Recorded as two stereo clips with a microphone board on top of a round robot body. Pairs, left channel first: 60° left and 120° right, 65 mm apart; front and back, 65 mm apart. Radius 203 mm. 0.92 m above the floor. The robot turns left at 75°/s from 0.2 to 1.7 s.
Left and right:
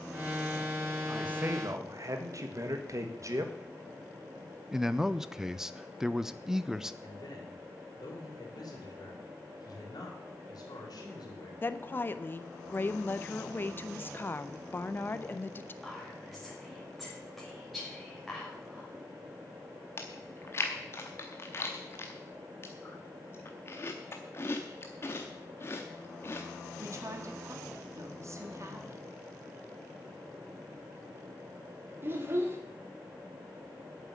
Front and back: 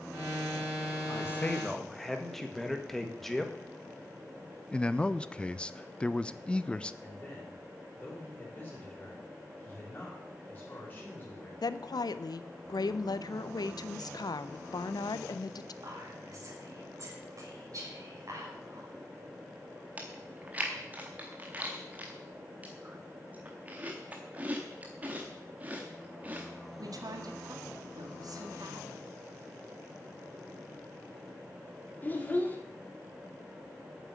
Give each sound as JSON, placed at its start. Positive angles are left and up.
{"t": 1.1, "sound": "a man speaking", "azimuth_deg": -40, "distance_m": 1.6}
{"t": 4.7, "sound": "a man speaking", "azimuth_deg": -50, "distance_m": 0.8}
{"t": 7.0, "sound": "a man speaking", "azimuth_deg": 60, "distance_m": 3.5}
{"t": 11.6, "sound": "a woman speaking", "azimuth_deg": 0, "distance_m": 0.6}
{"t": 15.8, "sound": "whispering", "azimuth_deg": 150, "distance_m": 2.5}
{"t": 20.0, "sound": "chewing", "azimuth_deg": 110, "distance_m": 0.7}
{"t": 26.8, "sound": "a woman speaking", "azimuth_deg": -165, "distance_m": 2.0}
{"t": 32.0, "sound": "a child speaking", "azimuth_deg": -65, "distance_m": 2.5}